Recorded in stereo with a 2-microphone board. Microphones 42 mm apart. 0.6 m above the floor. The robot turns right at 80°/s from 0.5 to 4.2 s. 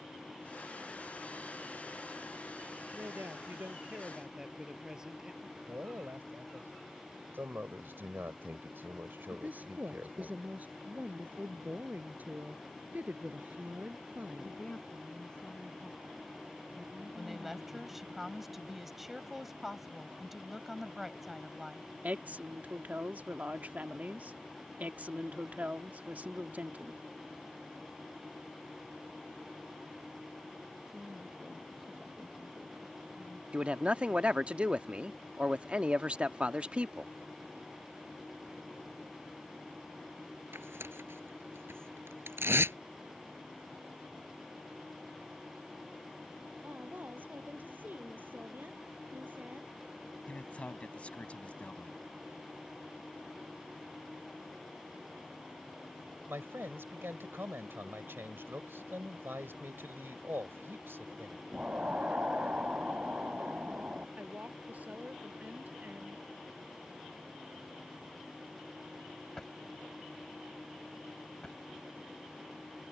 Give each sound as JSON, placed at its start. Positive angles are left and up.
{"t": 2.9, "sound": "a man speaking", "azimuth_deg": -120}
{"t": 5.4, "sound": "a man speaking", "side_deg": -75}
{"t": 7.3, "sound": "a man speaking", "side_deg": -65}
{"t": 9.3, "sound": "a woman speaking", "side_deg": -40}
{"t": 14.4, "sound": "a woman speaking", "side_deg": 25}
{"t": 17.2, "sound": "a woman speaking", "side_deg": -5}
{"t": 22.0, "sound": "a woman speaking", "side_deg": -40}
{"t": 30.9, "sound": "a woman speaking", "side_deg": 0}
{"t": 33.5, "sound": "a man speaking", "side_deg": -30}
{"t": 40.5, "sound": "tearing paper", "side_deg": -85}
{"t": 46.6, "sound": "a woman speaking", "side_deg": -50}
{"t": 50.3, "sound": "a man speaking", "side_deg": 35}
{"t": 56.3, "sound": "a man speaking", "side_deg": -75}
{"t": 61.5, "sound": "an explosion", "side_deg": -40}
{"t": 64.2, "sound": "a woman speaking", "side_deg": -40}
{"t": 69.4, "sound": "a drawer", "side_deg": 10}